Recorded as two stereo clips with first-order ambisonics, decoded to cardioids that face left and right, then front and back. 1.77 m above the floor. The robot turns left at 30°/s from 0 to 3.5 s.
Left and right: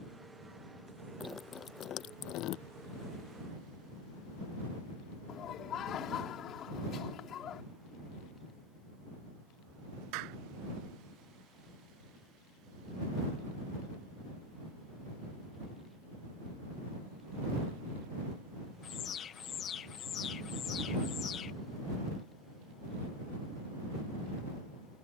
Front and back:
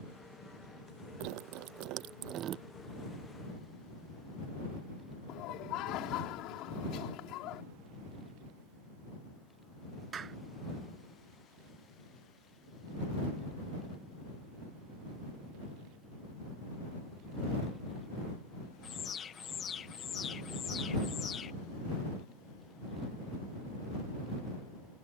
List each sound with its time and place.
1.2 s dripping: 165° left; by 2.6 s 125° left
5.3 s laughter: 35° left
10.1 s a clap: 115° right
18.8 s an alarm: 50° left